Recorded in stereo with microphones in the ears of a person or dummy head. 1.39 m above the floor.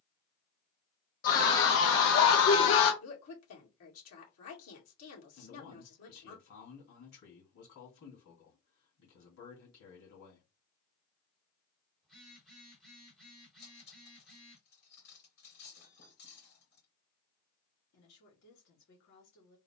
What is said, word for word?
Do it quick then, urged Trot, for I can't stand those And the snub one noses which much he had longer. found on a tree was called Fundevogel, because a bird had carried it away. In a short distance we crossed a little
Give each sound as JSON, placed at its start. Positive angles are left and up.
{"t": 1.2, "sound": "a scream", "side_deg": 45, "distance_m": 0.8}
{"t": 3.0, "sound": "a woman speaking", "side_deg": 80, "distance_m": 2.0}
{"t": 5.4, "sound": "a man speaking", "side_deg": 75, "distance_m": 2.5}
{"t": 12.0, "sound": "a phone buzzing", "side_deg": 0, "distance_m": 1.3}
{"t": 13.6, "sound": "cutlery clinking", "side_deg": 70, "distance_m": 2.5}
{"t": 17.9, "sound": "a woman speaking", "side_deg": 70, "distance_m": 2.5}